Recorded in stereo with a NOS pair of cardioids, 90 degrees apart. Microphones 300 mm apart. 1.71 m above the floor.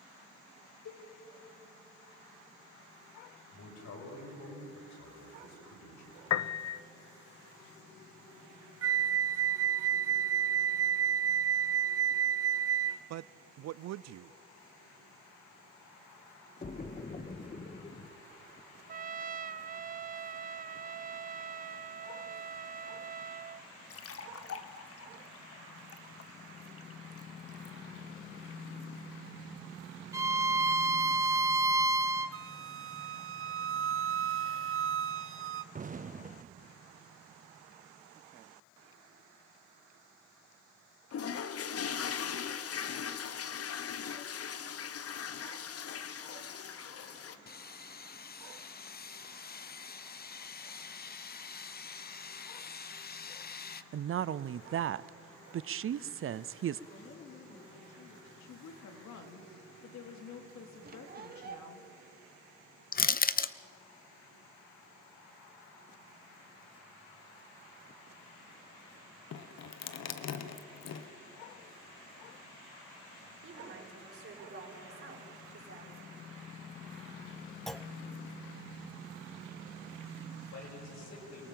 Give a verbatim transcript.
But what would you? And not only that, but she says he is... She would have run, but there was no place of refuge now. He reminds me of certain wrong himself, she said. But it is a sickly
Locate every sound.
0.8 s a cowbell: 70° left, 7 m
3.5 s a man speaking: 65° left, 7.5 m
6.3 s a piano: 60° left, 0.7 m
8.8 s a flute: 50° right, 0.8 m
13.1 s a man speaking: 60° right, 0.5 m
16.6 s a splash: 30° left, 1.6 m
18.9 s a trumpet: 30° right, 0.6 m
23.9 s a splash: 50° left, 1.4 m
30.1 s a violin: 10° right, 0.7 m
32.3 s a flute: 45° right, 0.8 m
35.7 s an explosion: 25° right, 0.7 m
41.1 s a toilet flushing: 50° left, 1.1 m
47.5 s sawing: 30° left, 0.9 m
53.9 s a woman speaking: 45° right, 0.7 m
56.9 s a woman speaking: 40° left, 3 m
58.4 s a woman speaking: 70° left, 3 m
60.8 s a squeak: 35° right, 2.5 m
62.9 s crushing: 30° left, 0.7 m
69.3 s dripping: 60° left, 1.3 m
73.4 s a woman speaking: 45° right, 6.5 m
77.7 s a clunk: straight ahead, 0.9 m
80.5 s a man speaking: 65° left, 7 m